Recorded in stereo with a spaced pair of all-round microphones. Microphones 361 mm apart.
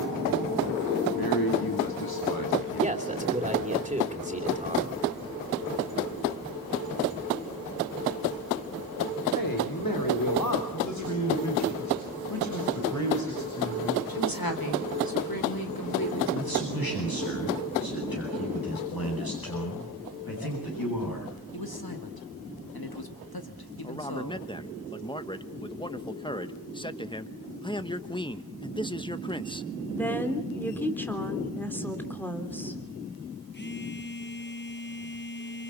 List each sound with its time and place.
1.1 s a man speaking: 80° left, 3 m
2.8 s a man speaking: 15° right (ahead or behind), 3 m
9.3 s a man speaking: 65° left (ahead or behind), 3.5 m
10.7 s a man speaking: 50° left (ahead or behind), 7 m
14.1 s a woman speaking: 70° left (ahead or behind), 4 m
16.3 s a man speaking: 70° left (ahead or behind), 9 m
21.5 s a man speaking: 85° left, 1.7 m
23.8 s a man speaking: 15° left (ahead or behind), 1.3 m
29.9 s a woman speaking: 5° left (ahead or behind), 3.5 m
33.5 s a phone buzzing: 30° left (ahead or behind), 1.2 m